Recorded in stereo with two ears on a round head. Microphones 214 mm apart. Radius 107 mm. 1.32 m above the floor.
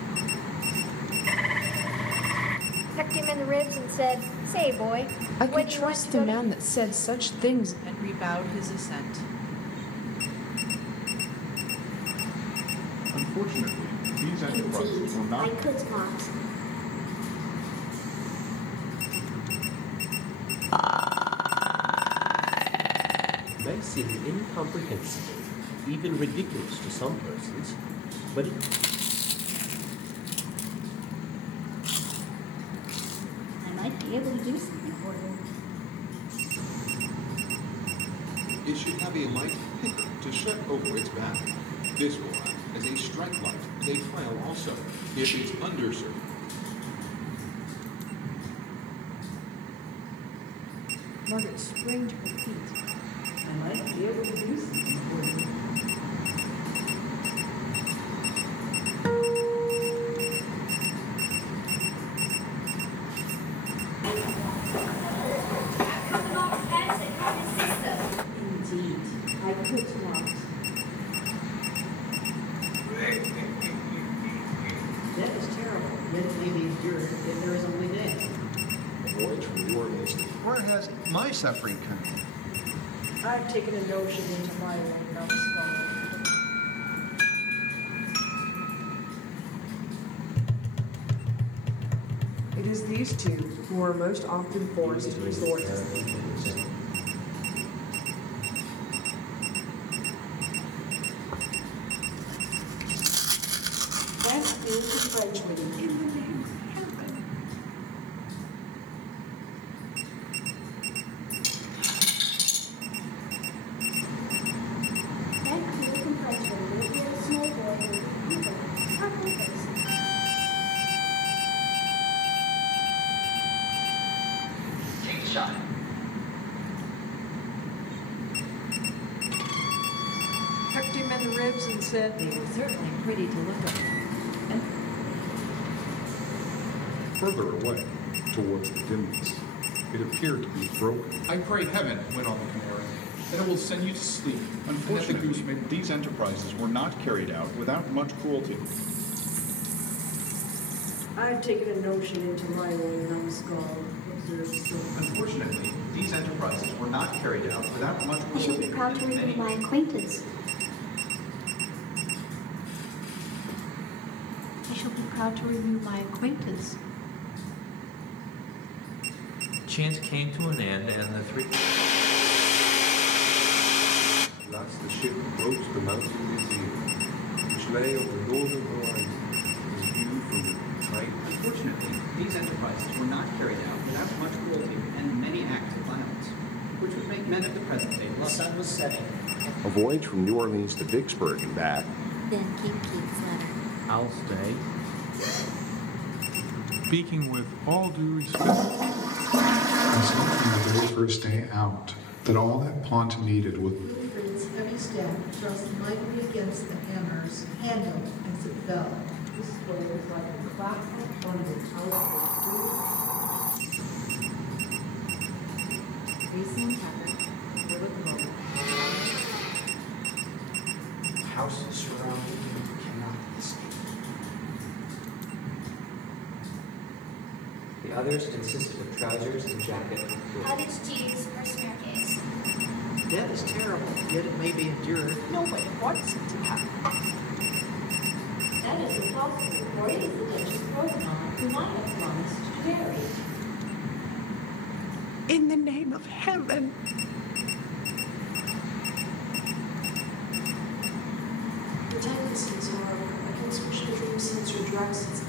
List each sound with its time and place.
1.3 s a bird: centre (ahead or behind), 0.7 m
3.0 s a woman speaking: 5° right (ahead or behind), 0.8 m
5.4 s a woman speaking: 20° left (ahead or behind), 0.9 m
7.8 s a woman speaking: centre (ahead or behind), 1.6 m
13.1 s a man speaking: 5° right (ahead or behind), 1.2 m
14.5 s a woman speaking: 25° right (ahead or behind), 3 m
20.7 s a rattle: 15° left (ahead or behind), 0.8 m
23.5 s a man speaking: centre (ahead or behind), 0.8 m
28.6 s chewing: 25° left (ahead or behind), 1.0 m
33.6 s a woman speaking: 25° right (ahead or behind), 2.0 m
38.6 s a man speaking: 25° right (ahead or behind), 2.5 m
45.2 s whispering: 40° right (ahead or behind), 0.5 m
51.3 s a woman speaking: 35° right (ahead or behind), 1.0 m
53.4 s a woman speaking: 65° left (ahead or behind), 3 m
59.0 s a guitar: 5° right (ahead or behind), 0.6 m
64.0 s a zipper: 10° left (ahead or behind), 0.6 m
68.3 s a woman speaking: 40° left (ahead or behind), 3 m
72.8 s laughter: 85° left, 7.5 m
75.1 s a man speaking: 75° left (ahead or behind), 4 m
79.0 s a man speaking: 60° left (ahead or behind), 3.5 m
80.4 s a man speaking: 75° right (ahead or behind), 1.0 m
83.2 s a woman speaking: 20° left (ahead or behind), 5.5 m
85.3 s an alarm: 35° left (ahead or behind), 9.5 m
90.4 s tapping: 25° left (ahead or behind), 1.3 m
92.6 s a woman speaking: 15° left (ahead or behind), 2 m
94.8 s a man speaking: 45° left (ahead or behind), 4.5 m
101.3 s tearing paper: 15° right (ahead or behind), 0.8 m
104.2 s a woman speaking: 70° left (ahead or behind), 3.5 m
105.8 s a woman speaking: 65° right (ahead or behind), 0.9 m
111.3 s a dropped coin: 65° left (ahead or behind), 7.5 m
115.4 s a woman speaking: 50° left (ahead or behind), 1.6 m
119.8 s a violin: 60° left (ahead or behind), 0.5 m
125.0 s a man speaking: 10° right (ahead or behind), 1.9 m
129.3 s a violin: 25° left (ahead or behind), 1.1 m
130.7 s a woman speaking: 45° left (ahead or behind), 1.3 m
132.2 s a woman speaking: 30° left (ahead or behind), 1.4 m
133.6 s a microwave: 5° right (ahead or behind), 3.5 m
137.2 s a man speaking: 45° left (ahead or behind), 1.5 m
141.3 s a man speaking: 35° left (ahead or behind), 2.5 m
144.7 s a man speaking: 30° right (ahead or behind), 1.5 m
148.7 s a running tap: 55° right (ahead or behind), 1.6 m
151.2 s a woman speaking: 55° left (ahead or behind), 3 m
154.9 s a man speaking: 75° left (ahead or behind), 9.5 m
158.3 s a woman speaking: 15° left (ahead or behind), 3.5 m
164.7 s a woman speaking: 60° left (ahead or behind), 1.9 m
169.6 s a man speaking: 70° left (ahead or behind), 1.4 m
171.5 s a hair dryer: 30° left (ahead or behind), 0.5 m
174.4 s a man speaking: 10° left (ahead or behind), 2.5 m
181.2 s a man speaking: 50° right (ahead or behind), 1.9 m
188.2 s a man speaking: 50° left (ahead or behind), 4.5 m
189.6 s a man speaking: 10° right (ahead or behind), 0.5 m
192.3 s a woman speaking: 40° right (ahead or behind), 0.6 m
193.9 s a man speaking: 45° right (ahead or behind), 0.5 m
195.2 s a gasp: 65° left (ahead or behind), 1.9 m
196.9 s a man speaking: 80° right, 0.5 m
198.3 s a toilet flushing: 15° right (ahead or behind), 0.8 m
199.9 s a man speaking: 60° left (ahead or behind), 3 m
203.8 s a woman speaking: 25° left (ahead or behind), 9 m
209.3 s a woman speaking: 70° left (ahead or behind), 8 m
211.9 s a hiss: 10° left (ahead or behind), 0.8 m
216.3 s a woman speaking: 75° left (ahead or behind), 1.9 m
218.4 s a blender: 40° left (ahead or behind), 8 m
221.2 s a man speaking: 50° left (ahead or behind), 6 m
227.8 s a man speaking: 10° right (ahead or behind), 3.5 m
230.4 s a woman speaking: 40° left (ahead or behind), 6 m
233.1 s a man speaking: 75° left (ahead or behind), 4 m
235.3 s a woman speaking: 20° left (ahead or behind), 1.4 m
236.8 s a snare drum: 30° left (ahead or behind), 3 m
238.6 s a woman speaking: 55° left (ahead or behind), 8 m
245.3 s a woman speaking: 70° left (ahead or behind), 0.5 m
251.9 s a woman speaking: 75° left (ahead or behind), 9 m